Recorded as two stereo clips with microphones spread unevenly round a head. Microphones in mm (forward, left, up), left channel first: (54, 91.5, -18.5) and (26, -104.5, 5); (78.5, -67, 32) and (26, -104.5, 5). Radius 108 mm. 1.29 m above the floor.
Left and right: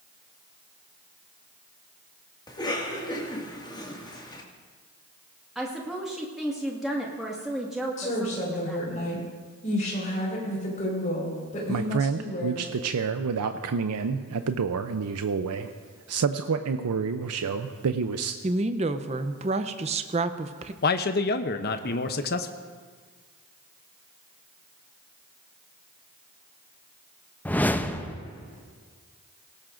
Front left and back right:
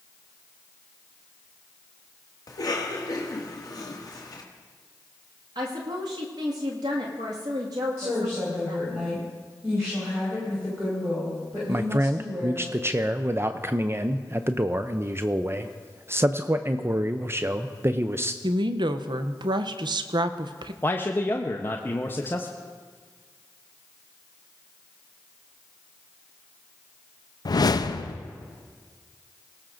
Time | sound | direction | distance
2.5 | a cough | 15° left | 2.0 m
5.5 | a woman speaking | 175° left | 1.7 m
8.0 | a woman speaking | 140° left | 4.5 m
11.7 | a man speaking | 100° right | 0.6 m
18.4 | a woman speaking | 160° right | 0.5 m
20.8 | a man speaking | 115° left | 0.6 m
27.4 | a whoosh | 5° left | 0.6 m